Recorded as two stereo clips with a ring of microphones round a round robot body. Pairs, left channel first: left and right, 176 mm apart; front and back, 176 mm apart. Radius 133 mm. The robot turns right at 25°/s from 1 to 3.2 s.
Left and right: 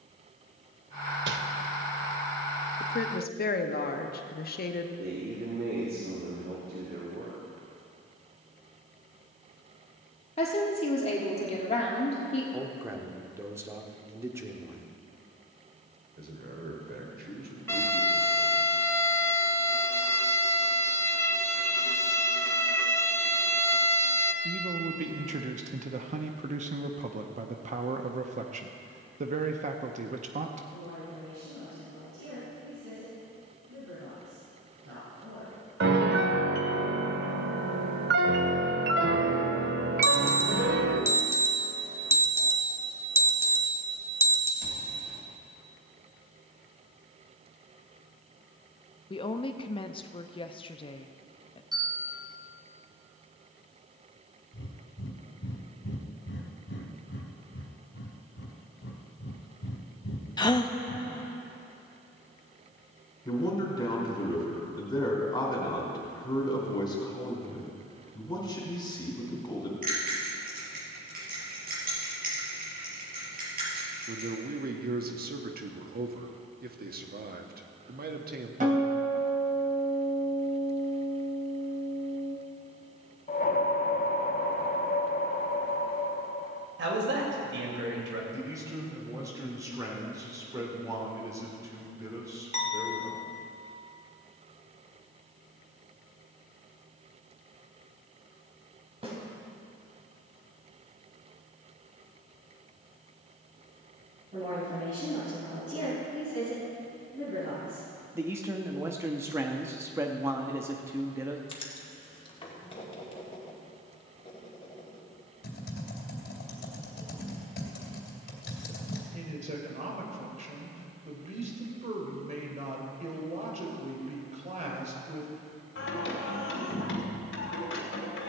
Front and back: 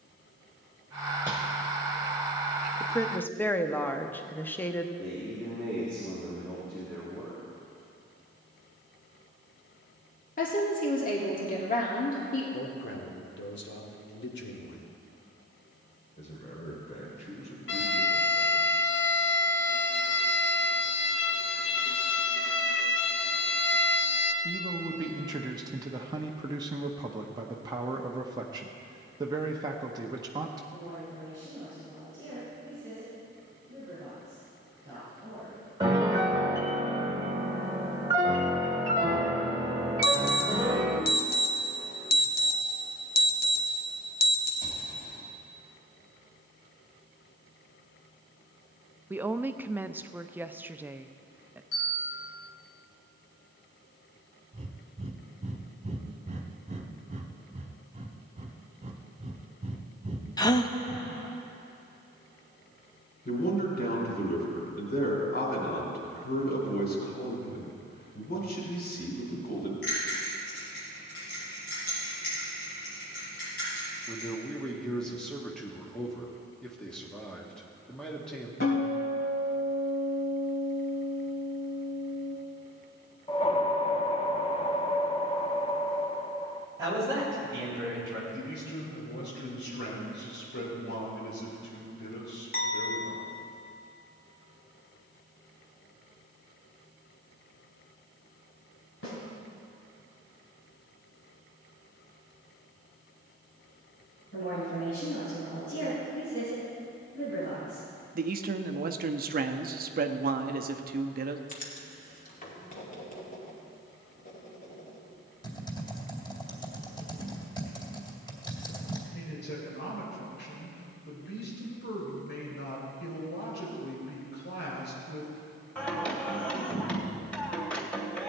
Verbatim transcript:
The print was very large in a shaded. They even made some of them help do their work. As soon as he was able to get around, he Old Crabbe dozed off into dreamland. As a matter of fact, she was a pretty little thing. Evil would be introduced into the honey-producing republic by the power of reflection, the very faculty which ought. For more information or to volunteer, please visit LibriVox dot org. We only commenced work yesterday. He wandered down to the river, and there Avenant heard a voice calling to him. And what should he see but the golden... When their weary years of servitude were over, if they survived, they might obtain... How was that? The Emperor interrupted. The eastern and western strands spread wide as if to bid us farewell. For more information or to volunteer, please visit LibriVox. The eastern and western strands spread wide as if to bid us... In its economic function, the beast of burden may not illogically be classed with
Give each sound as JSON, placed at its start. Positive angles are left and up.
{"t": 1.3, "sound": "crumpling", "azimuth_deg": -100, "distance_m": 0.6}
{"t": 2.8, "sound": "a woman speaking", "azimuth_deg": 70, "distance_m": 0.9}
{"t": 5.0, "sound": "a man speaking", "azimuth_deg": -85, "distance_m": 1.6}
{"t": 10.4, "sound": "a woman speaking", "azimuth_deg": 35, "distance_m": 1.6}
{"t": 12.5, "sound": "a man speaking", "azimuth_deg": -15, "distance_m": 1.7}
{"t": 16.2, "sound": "a man speaking", "azimuth_deg": -60, "distance_m": 2.5}
{"t": 17.7, "sound": "a violin", "azimuth_deg": 15, "distance_m": 0.8}
{"t": 24.4, "sound": "a man speaking", "azimuth_deg": -120, "distance_m": 0.6}
{"t": 30.7, "sound": "a woman speaking", "azimuth_deg": -120, "distance_m": 4.5}
{"t": 35.8, "sound": "a piano", "azimuth_deg": -105, "distance_m": 0.5}
{"t": 40.0, "sound": "an alarm", "azimuth_deg": -15, "distance_m": 1.7}
{"t": 44.6, "sound": "a cupboard door", "azimuth_deg": -110, "distance_m": 1.7}
{"t": 49.1, "sound": "a woman speaking", "azimuth_deg": 110, "distance_m": 0.6}
{"t": 51.7, "sound": "a bell", "azimuth_deg": -25, "distance_m": 4.5}
{"t": 54.5, "sound": "breathing", "azimuth_deg": 125, "distance_m": 1.2}
{"t": 60.4, "sound": "a gasp", "azimuth_deg": 45, "distance_m": 1.1}
{"t": 63.2, "sound": "a man speaking", "azimuth_deg": 25, "distance_m": 3.5}
{"t": 69.8, "sound": "a bell", "azimuth_deg": -55, "distance_m": 5.0}
{"t": 74.1, "sound": "a man speaking", "azimuth_deg": -85, "distance_m": 1.2}
{"t": 78.6, "sound": "a guitar", "azimuth_deg": -50, "distance_m": 3.5}
{"t": 83.3, "sound": "a whoosh", "azimuth_deg": 55, "distance_m": 1.0}
{"t": 86.8, "sound": "a man speaking", "azimuth_deg": -105, "distance_m": 3.0}
{"t": 88.3, "sound": "a man speaking", "azimuth_deg": -20, "distance_m": 3.0}
{"t": 92.5, "sound": "a clink", "azimuth_deg": 35, "distance_m": 1.2}
{"t": 99.0, "sound": "a snare drum", "azimuth_deg": -30, "distance_m": 3.5}
{"t": 104.3, "sound": "a woman speaking", "azimuth_deg": -50, "distance_m": 5.0}
{"t": 108.2, "sound": "a man speaking", "azimuth_deg": -165, "distance_m": 0.7}
{"t": 111.5, "sound": "writing", "azimuth_deg": 35, "distance_m": 2.5}
{"t": 115.4, "sound": "typing on a keyboard", "azimuth_deg": 65, "distance_m": 2.5}
{"t": 119.1, "sound": "a man speaking", "azimuth_deg": -40, "distance_m": 2.5}
{"t": 125.8, "sound": "singing", "azimuth_deg": 85, "distance_m": 1.9}